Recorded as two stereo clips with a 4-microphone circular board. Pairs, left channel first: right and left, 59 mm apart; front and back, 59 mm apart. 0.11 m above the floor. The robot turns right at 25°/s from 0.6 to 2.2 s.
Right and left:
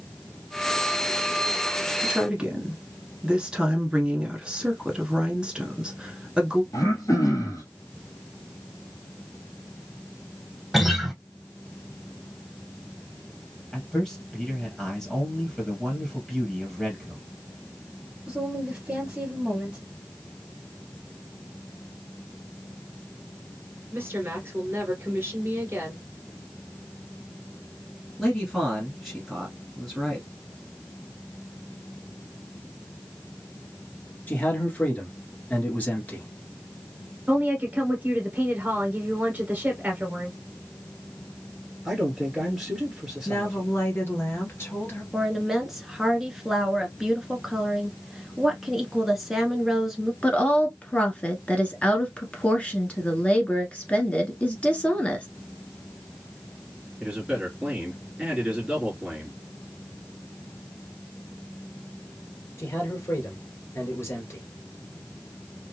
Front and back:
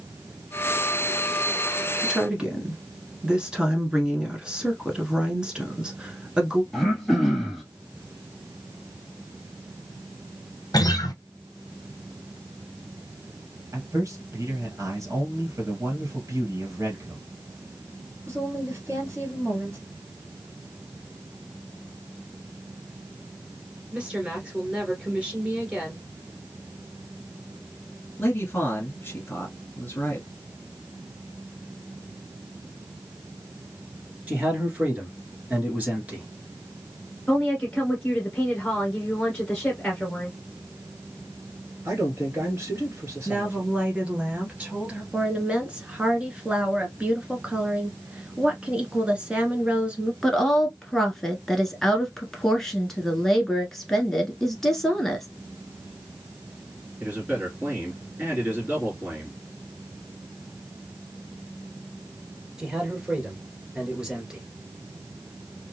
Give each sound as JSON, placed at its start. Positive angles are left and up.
{"t": 2.0, "sound": "a woman speaking", "azimuth_deg": 135, "distance_m": 1.1}
{"t": 6.7, "sound": "throat clearing", "azimuth_deg": -90, "distance_m": 1.5}
{"t": 10.7, "sound": "a guitar", "azimuth_deg": 5, "distance_m": 0.8}
{"t": 13.7, "sound": "a man speaking", "azimuth_deg": 180, "distance_m": 1.7}
{"t": 18.3, "sound": "a woman speaking", "azimuth_deg": 160, "distance_m": 2.5}
{"t": 23.9, "sound": "a woman speaking", "azimuth_deg": 115, "distance_m": 1.9}
{"t": 28.2, "sound": "a man speaking", "azimuth_deg": -5, "distance_m": 1.7}
{"t": 34.3, "sound": "a man speaking", "azimuth_deg": -135, "distance_m": 1.5}
{"t": 37.3, "sound": "a woman speaking", "azimuth_deg": 70, "distance_m": 1.1}
{"t": 41.9, "sound": "a man speaking", "azimuth_deg": 165, "distance_m": 1.9}
{"t": 43.2, "sound": "a woman speaking", "azimuth_deg": -120, "distance_m": 2.0}
{"t": 45.1, "sound": "a woman speaking", "azimuth_deg": 170, "distance_m": 1.1}
{"t": 50.2, "sound": "a woman speaking", "azimuth_deg": -80, "distance_m": 1.1}
{"t": 57.0, "sound": "a man speaking", "azimuth_deg": 160, "distance_m": 2.0}
{"t": 62.6, "sound": "a man speaking", "azimuth_deg": -110, "distance_m": 1.8}